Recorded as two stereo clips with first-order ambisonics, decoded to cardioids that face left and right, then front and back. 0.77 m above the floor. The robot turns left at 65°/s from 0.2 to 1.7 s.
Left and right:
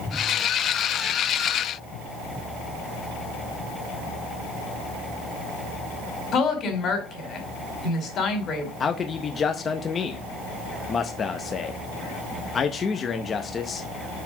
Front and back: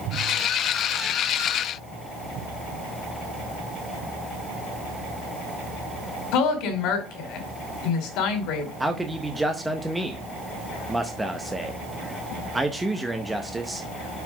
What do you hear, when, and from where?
6.3 s a woman speaking: 35° left, 2 m
8.8 s a man speaking: 105° left, 0.5 m